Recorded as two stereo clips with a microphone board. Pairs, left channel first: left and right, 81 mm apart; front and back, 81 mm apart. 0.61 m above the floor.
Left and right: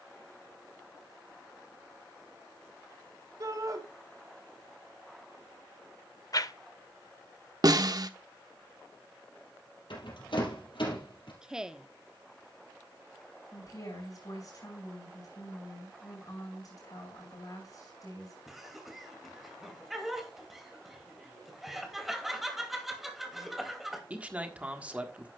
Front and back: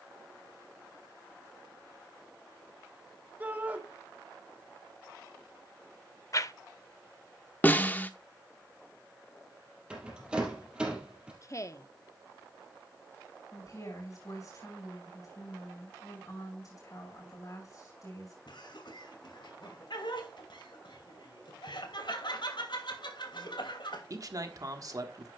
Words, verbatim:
K. Here, his voice trembled continually, going on to tell of the last days. Each night Tom slept with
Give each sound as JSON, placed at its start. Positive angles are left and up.
{"t": 3.4, "sound": "a shout", "azimuth_deg": -115, "distance_m": 1.7}
{"t": 6.3, "sound": "a whoosh", "azimuth_deg": 45, "distance_m": 0.5}
{"t": 7.6, "sound": "a snare drum", "azimuth_deg": -65, "distance_m": 0.8}
{"t": 9.9, "sound": "a rattle", "azimuth_deg": 105, "distance_m": 3.5}
{"t": 11.4, "sound": "a woman speaking", "azimuth_deg": -10, "distance_m": 0.8}
{"t": 13.5, "sound": "a woman speaking", "azimuth_deg": 45, "distance_m": 7.0}
{"t": 18.5, "sound": "laughter", "azimuth_deg": -5, "distance_m": 2.5}
{"t": 24.1, "sound": "a man speaking", "azimuth_deg": -160, "distance_m": 1.4}